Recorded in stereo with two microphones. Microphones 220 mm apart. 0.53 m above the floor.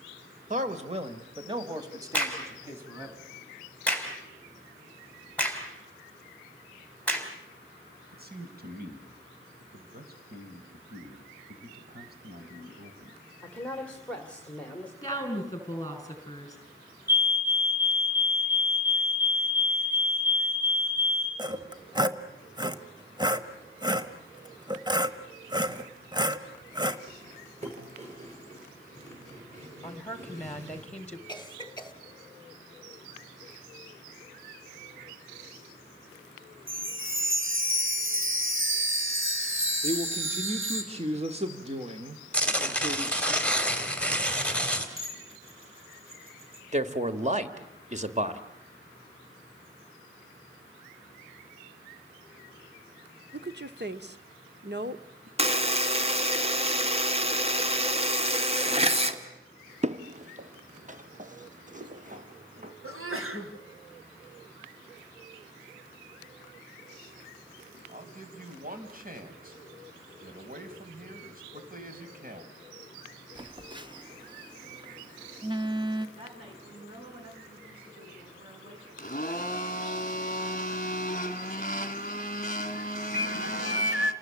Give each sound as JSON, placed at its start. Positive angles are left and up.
{"t": 0.5, "sound": "a man speaking", "side_deg": -40, "distance_m": 2.0}
{"t": 2.1, "sound": "a crack", "side_deg": 5, "distance_m": 4.0}
{"t": 8.1, "sound": "a man speaking", "side_deg": -45, "distance_m": 3.0}
{"t": 13.4, "sound": "a man speaking", "side_deg": 5, "distance_m": 2.0}
{"t": 15.0, "sound": "a woman speaking", "side_deg": 15, "distance_m": 5.5}
{"t": 17.1, "sound": "a fire alarm", "side_deg": -45, "distance_m": 4.0}
{"t": 21.4, "sound": "sawing", "side_deg": -20, "distance_m": 1.2}
{"t": 27.1, "sound": "cutlery clinking", "side_deg": -30, "distance_m": 7.0}
{"t": 29.8, "sound": "a woman speaking", "side_deg": 5, "distance_m": 1.4}
{"t": 31.3, "sound": "a cough", "side_deg": 20, "distance_m": 3.0}
{"t": 36.7, "sound": "a chime", "side_deg": -65, "distance_m": 3.5}
{"t": 39.8, "sound": "a man speaking", "side_deg": -30, "distance_m": 1.7}
{"t": 42.3, "sound": "tearing paper", "side_deg": 5, "distance_m": 2.5}
{"t": 45.0, "sound": "dishes clattering", "side_deg": -70, "distance_m": 5.0}
{"t": 46.7, "sound": "a man speaking", "side_deg": -35, "distance_m": 1.7}
{"t": 53.3, "sound": "a woman speaking", "side_deg": -50, "distance_m": 1.1}
{"t": 55.4, "sound": "a buzzer", "side_deg": -30, "distance_m": 1.6}
{"t": 59.8, "sound": "footsteps", "side_deg": -30, "distance_m": 0.7}
{"t": 62.8, "sound": "a sneeze", "side_deg": -80, "distance_m": 3.5}
{"t": 67.9, "sound": "a man speaking", "side_deg": -40, "distance_m": 4.0}
{"t": 73.3, "sound": "a phone buzzing", "side_deg": -20, "distance_m": 1.2}
{"t": 76.2, "sound": "a woman speaking", "side_deg": -25, "distance_m": 7.0}
{"t": 79.0, "sound": "a blender", "side_deg": 40, "distance_m": 1.6}
{"t": 83.1, "sound": "a bird", "side_deg": -80, "distance_m": 1.4}